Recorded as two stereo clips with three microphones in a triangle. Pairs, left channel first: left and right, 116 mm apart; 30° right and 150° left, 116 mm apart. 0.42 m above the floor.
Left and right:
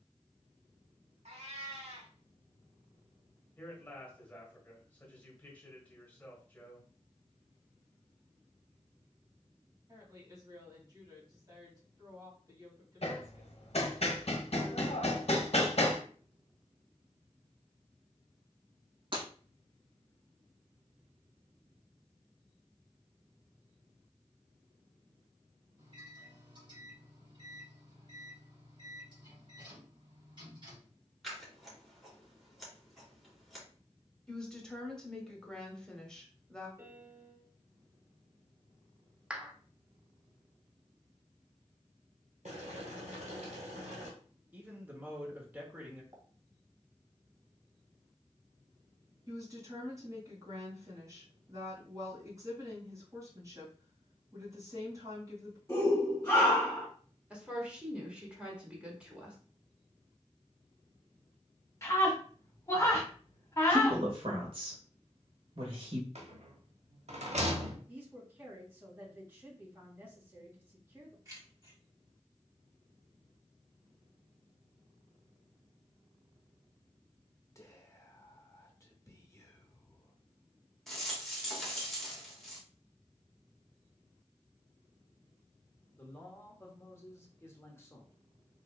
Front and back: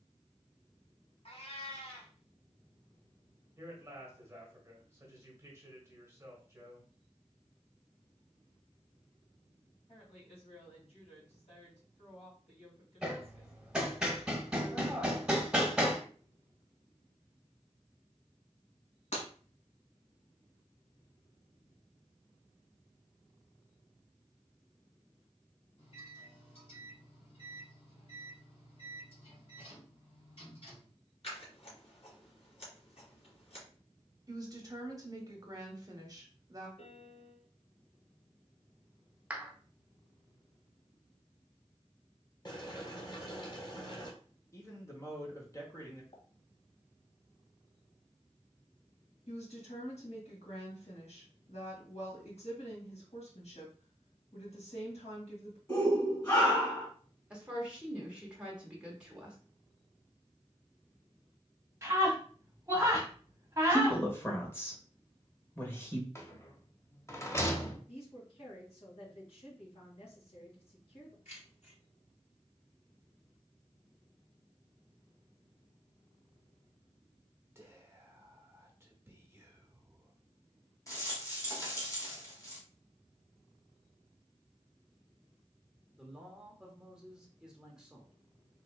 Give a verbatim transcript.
Here at last is Africa, such as you pictured it to yourself, Joe. Apparently Israel and Judah desired to throw off the yoke of Damascus. He was determined to make a grand finish. That even the mode of decorating it. He was determined to make a grand finish that, while exhibiting his horsemanship, would at the same time give the... As far as she knew, she tried to be good to us. People of France. What a heap. These were carried so that if it should be found necessary to secure them. Dare to be you. The law of Moses is like salt.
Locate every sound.
1.2 s a cat meowing: 60° right, 1.1 m
3.6 s a man speaking: 145° left, 1.5 m
9.9 s a woman speaking: 35° right, 2.5 m
13.0 s hammering: 65° left, 0.9 m
19.1 s breaking glass: 45° right, 1.7 m
25.8 s a microwave: 50° right, 2.5 m
31.2 s scissors: straight ahead, 2 m
34.3 s a woman speaking: 170° left, 1.1 m
36.8 s a piano: 20° right, 0.7 m
39.3 s a clap: 155° right, 0.6 m
42.5 s boiling: 80° right, 2.0 m
44.5 s a man speaking: 35° right, 1.2 m
46.1 s a pop: 40° right, 1.1 m
49.3 s a woman speaking: 30° right, 2.5 m
55.7 s a shout: 25° left, 2.5 m
57.3 s a woman speaking: 150° right, 1.2 m
61.8 s a scream: 125° left, 1.4 m
63.7 s a woman speaking: 95° right, 1.6 m
66.2 s a rattle: 95° right, 0.8 m
67.9 s a woman speaking: 20° right, 2.5 m
71.2 s keys jangling: 30° right, 3 m
77.5 s whispering: 110° left, 0.9 m
80.9 s a rattle: 5° left, 1.3 m
86.0 s a man speaking: 75° left, 1.0 m